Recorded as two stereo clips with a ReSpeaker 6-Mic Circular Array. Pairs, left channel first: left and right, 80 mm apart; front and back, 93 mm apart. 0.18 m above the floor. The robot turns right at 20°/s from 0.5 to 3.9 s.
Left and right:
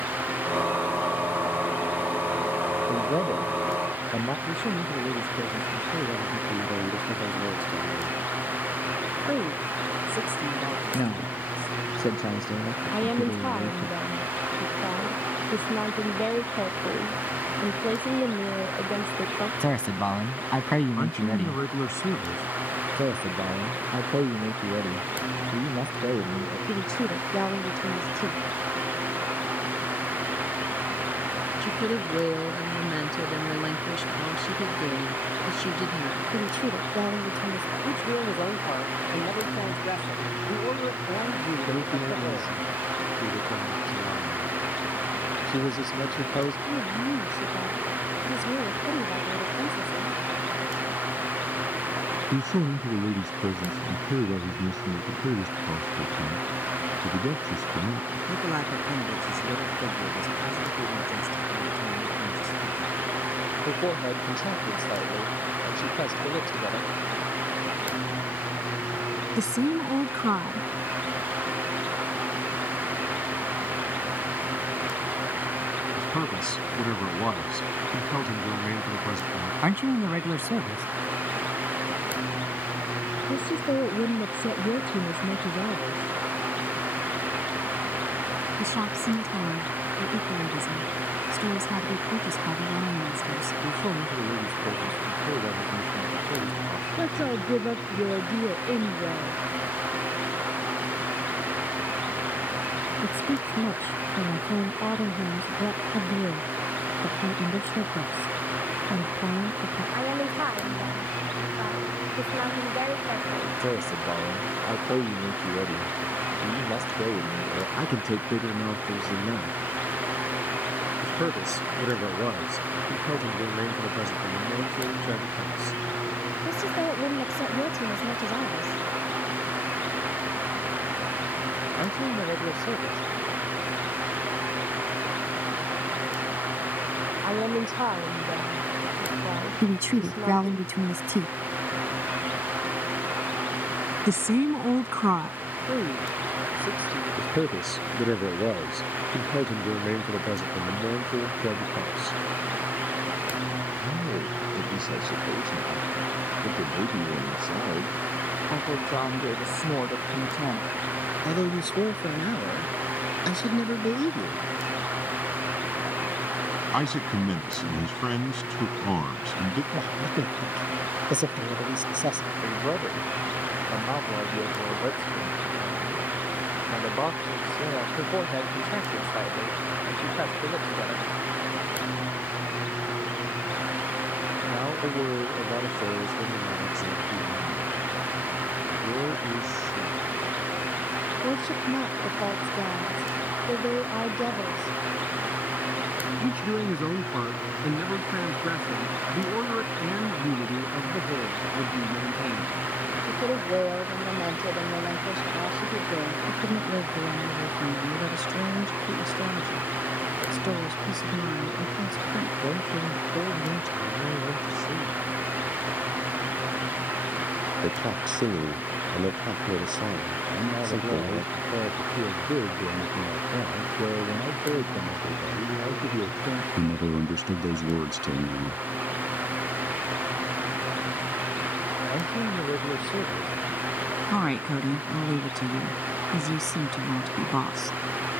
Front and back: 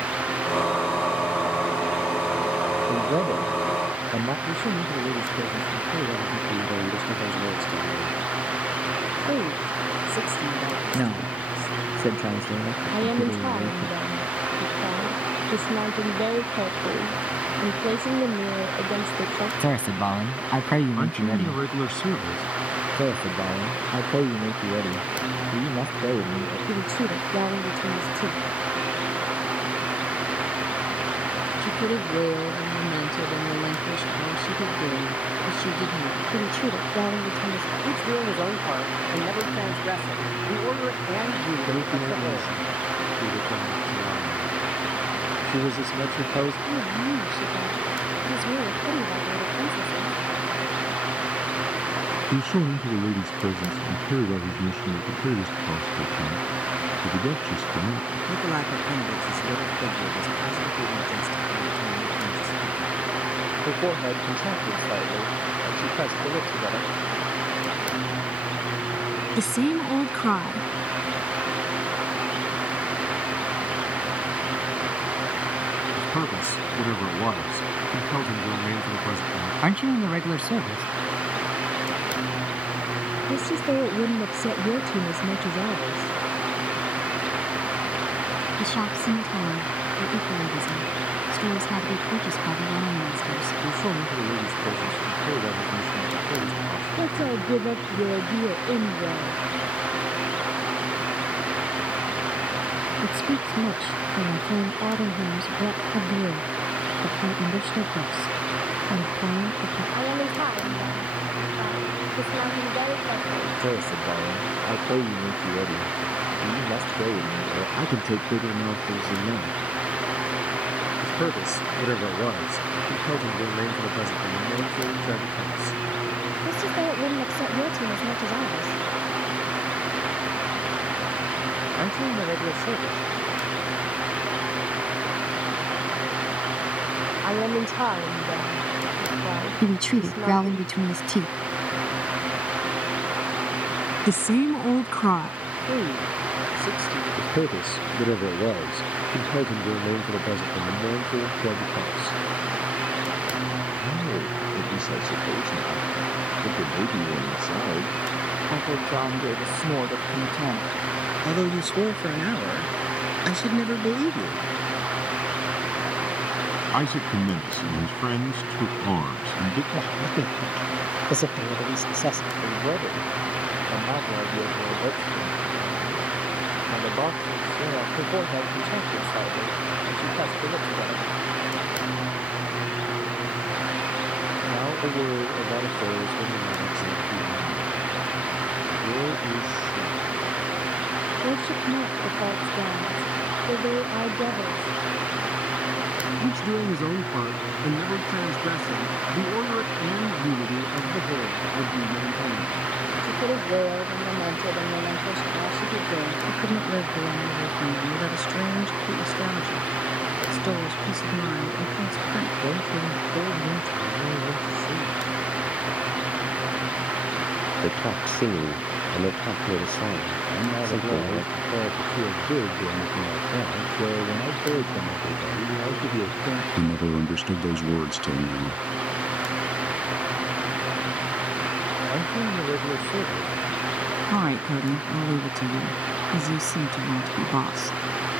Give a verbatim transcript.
In rubber, a magnesium interrelated current can carry out between various different loads together. Wait, sixteen dollars. No, said Transdale. I am entering them, he cried, dismounting very carefully, and placing the mirror against the truck. Sir, said Balin, I pray you make you ready. Aren't you in regular service? Sir, said Balin, I pray you make you ready. You must go with me. He retreated, growling between his teeth. She could have wailed and lamented and relinquished all she could gain, but she did not. He retreated, growling between his teeth. Each rule his own part, and never transgress it. We order it and do it. Don't be uneasy, he replied to Lana. She was as much reposed. Oh, no, she thought. It was really pretty about little princesses. He was shown into the lady's presence and carried out his mission with the greatest possible time. To the Duchess to meet. Nikolai Kopenovic's little figure was positively majestic by the time the princess spoke. Her forehead contracted slightly, and she pressed her lips together. The same old cry. The purpose, whatever it was, compelled him to remain for the present time. Aren't you in the regular service? It's as though it wouldn't upset your team as much as ours. The shops in town were equally busy. Stores had to be purchased by the running masters. We were shown into the lady's presence and carried out his mission at the greatest possible. Let's all give up the idea anyway. It speaks much for my friend Aldenham's breadth of view, the appointment of surplus, and plan to put. I am retiring then. Dismounting very carefully. Sir, said Balin, I pray you make you ready. You must go with me, or I can take bigger mouthfuls than that. His purpose, whatever it was, compelled him to remain for the present time and for the tragic house. It's just that it wouldn't upset your team as much as ours. Aren't you in the regular service? I am in time, then, he cried. He retreated, growling between his teeth. The same old cry. Hey, sixty. His purpose, whatever it was, compelled him to remain for the present from the mournful, tragic house. Oh, at least I suppose not. But the baby were inside. Uncle John gave a snort of contempt. Although you swore for an hour, I should never believe you. Isaac Comenius and his friends took arms and did not. As if they were the least necessary brother. A novel idea for a website. And the box was uh, her forehead contracted slightly, and she pressed her lips together. Now a word about affairs in the lives of human. Where is she? Worship not the false gods, for they are devils. Each doing his own part, and never transgressing, the order and unity of the whole would be maintained. She could have wailed and lamented and relinquished all she could gain. She couldn't live beyond the routine without a strange, cute astrology. It stole his peace of mind and placed print. Don't think full entire with sleep. They talked singing, and they talked made a song. I'm not aware of the call to feel big or anything like that, so when I heard from everybody, I'll give you a chance. I never understood those words till now. I'm doing the regular service. All right, Cody, I'll leave it to you, because you seem to want to be boss.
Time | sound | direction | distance
2.9 | a man speaking | 135° left | ?
4.5 | a man speaking | 175° right | ?
6.5 | a man speaking | 160° right | ?
9.0 | a woman speaking | 160° right | ?
10.9 | a man speaking | 115° left | ?
12.9 | a woman speaking | 160° left | ?
19.6 | a man speaking | 45° left | ?
21.0 | a man speaking | 75° left | ?
23.0 | a man speaking | 105° right | ?
26.7 | a woman speaking | 165° left | ?
31.6 | a woman speaking | 5° left | ?
36.3 | a woman speaking | 80° right | ?
37.8 | a man speaking | 110° left | ?
41.7 | a man speaking | 125° left | ?
46.7 | a woman speaking | 145° left | ?
52.3 | a man speaking | 95° right | ?
58.3 | a man speaking | 130° right | ?
63.6 | a man speaking | 105° left | ?
69.4 | a woman speaking | 90° right | ?
76.0 | a man speaking | 30° left | ?
79.6 | a man speaking | 115° right | ?
83.3 | a woman speaking | 90° left | ?
88.6 | a woman speaking | 70° right | ?
93.6 | a man speaking | 120° right | ?
97.0 | a woman speaking | 170° right | ?
103.0 | a woman speaking | 155° left | ?
109.9 | a woman speaking | 140° right | ?
113.6 | a man speaking | 175° left | ?
117.8 | a man speaking | 175° right | ?
121.0 | a man speaking | 50° right | ?
126.5 | a woman speaking | 135° left | ?
131.8 | a man speaking | 120° left | ?
137.2 | a woman speaking | 115° right | ?
139.6 | a woman speaking | 70° right | ?
144.1 | a woman speaking | 50° right | ?
145.4 | a woman speaking | 160° right | ?
147.2 | a man speaking | 5° left | ?
153.8 | a man speaking | 100° right | ?
158.5 | a woman speaking | 135° left | ?
161.2 | a man speaking | 100° left | ?
166.7 | a man speaking | 30° left | ?
169.7 | a man speaking | 75° right | ?
172.4 | a man speaking | 175° left | ?
178.0 | a man speaking | 170° left | ?
184.5 | a man speaking | 140° right | ?
191.2 | a woman speaking | 175° left | ?
196.2 | a man speaking | 160° right | ?
203.0 | a woman speaking | 165° right | ?
206.3 | a woman speaking | 100° right | ?
212.4 | a man speaking | 175° right | ?
217.6 | a man speaking | 75° right | ?
220.3 | a man speaking | 65° right | ?
226.6 | a man speaking | 95° right | ?
231.9 | a man speaking | 115° left | ?
234.1 | a woman speaking | 170° left | ?